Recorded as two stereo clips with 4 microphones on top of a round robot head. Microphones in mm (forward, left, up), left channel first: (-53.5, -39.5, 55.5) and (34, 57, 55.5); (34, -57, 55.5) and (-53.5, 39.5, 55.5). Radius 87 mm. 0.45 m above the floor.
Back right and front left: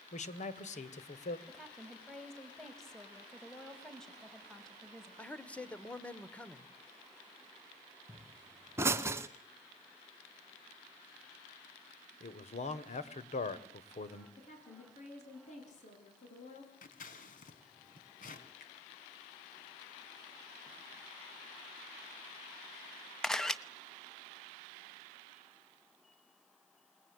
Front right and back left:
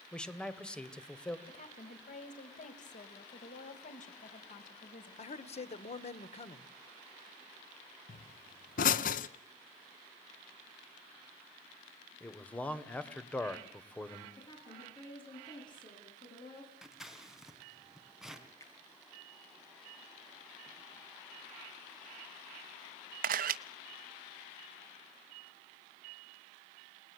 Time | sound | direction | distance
0.1 | a man speaking | 130° right | 2.5 m
1.5 | a woman speaking | 45° right | 3.5 m
5.2 | a man speaking | 55° right | 1.8 m
8.1 | a pop | 25° right | 0.9 m
12.2 | a man speaking | 125° right | 2.5 m
14.4 | a woman speaking | 100° right | 9.5 m
16.8 | scissors | 140° right | 3.5 m
18.6 | a finger snap | 115° right | 6 m
23.2 | a camera shutter | 140° left | 0.8 m